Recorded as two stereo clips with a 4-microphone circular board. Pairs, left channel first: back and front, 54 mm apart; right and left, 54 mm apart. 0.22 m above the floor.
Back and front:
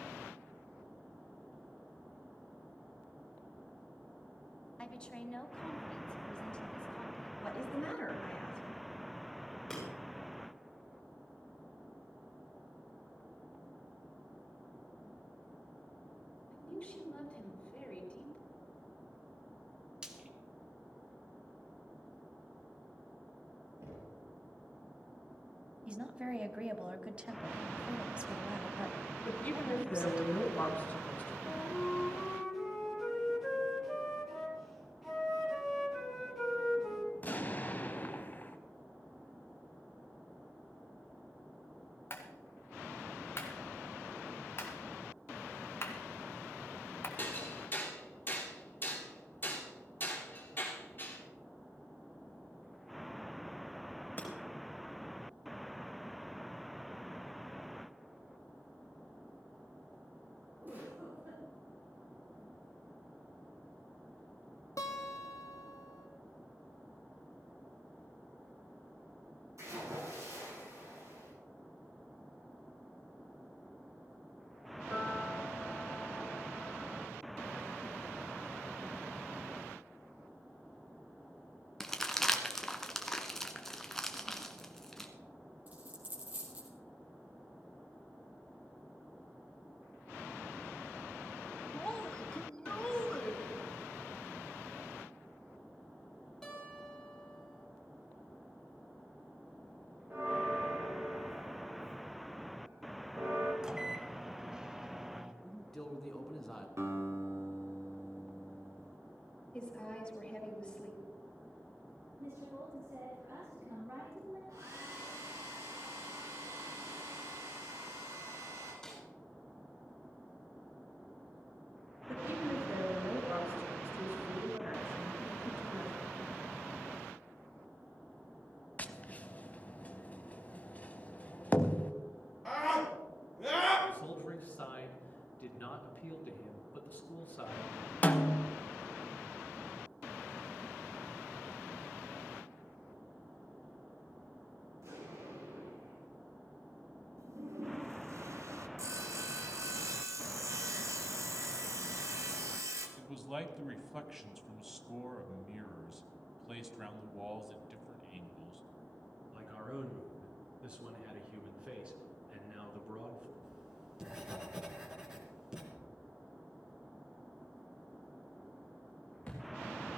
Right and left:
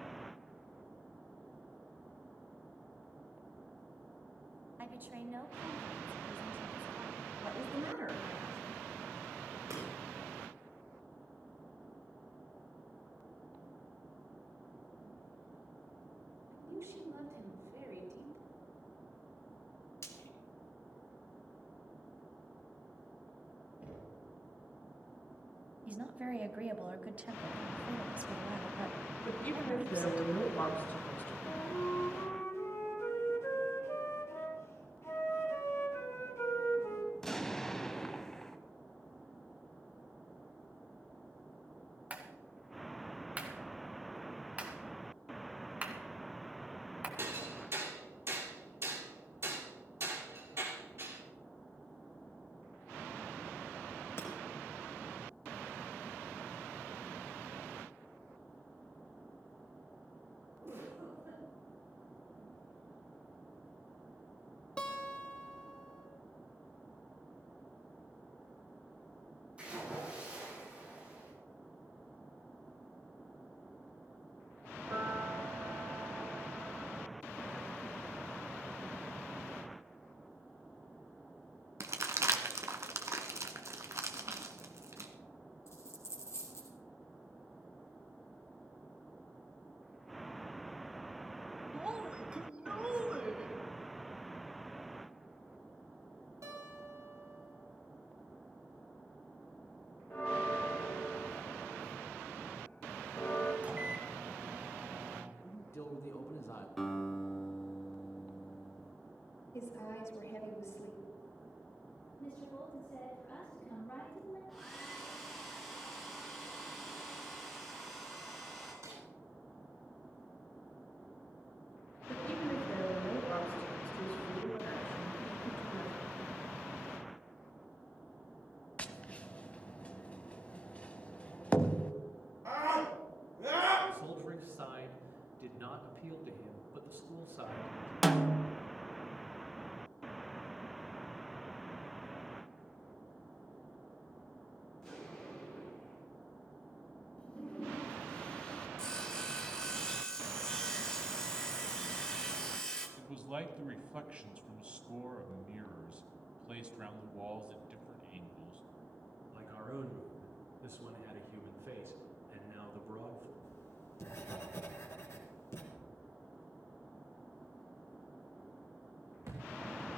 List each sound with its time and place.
4.8 s a woman speaking: 120° left, 1.4 m
7.4 s a woman speaking: 105° left, 4 m
9.7 s breaking glass: 95° left, 8 m
16.5 s a woman speaking: 110° left, 4.5 m
20.0 s frying: 75° right, 1.7 m
23.8 s knocking: 30° left, 5 m
25.9 s a woman speaking: 50° left, 1.1 m
29.2 s a woman speaking: 130° right, 2.5 m
31.4 s a flute: 90° right, 2.5 m
37.1 s an explosion: 160° right, 1.0 m
42.1 s a clap: 150° left, 2.0 m
47.2 s hammering: 125° left, 3 m
54.2 s breaking glass: 125° right, 4 m
60.6 s a giggle: 50° left, 8 m
64.8 s a guitar: 165° right, 1.5 m
69.6 s a splash: 20° left, 9 m
74.9 s a piano: 60° left, 4 m
81.8 s crumpling: 100° left, 1.4 m
85.7 s a dropped coin: 60° right, 3.5 m
91.7 s a woman speaking: 130° left, 1.1 m
96.4 s a guitar: 100° left, 4 m
100.1 s a bell: 35° right, 4 m
103.6 s a microwave: 65° left, 1.0 m
105.4 s a man speaking: 95° right, 2 m
106.8 s a guitar: 5° right, 2 m
109.5 s a woman speaking: 110° right, 4.5 m
112.2 s a woman speaking: 35° right, 5 m
114.5 s a hair dryer: straight ahead, 6 m
118.8 s a snare drum: 100° left, 8.5 m
122.1 s a woman speaking: 40° right, 4 m
128.8 s tapping: 135° right, 0.7 m
132.4 s a scream: 85° left, 5 m
133.9 s a man speaking: 130° left, 2.5 m
138.0 s a snare drum: 175° right, 0.8 m
144.7 s an explosion: 10° right, 8 m
147.2 s a toilet flushing: 20° right, 0.7 m
148.8 s sawing: 15° right, 1.9 m
153.0 s a man speaking: 75° left, 1.3 m
159.3 s a man speaking: 65° left, 3.5 m
163.4 s writing: 75° right, 3.5 m
165.8 s a thud: 110° left, 3.5 m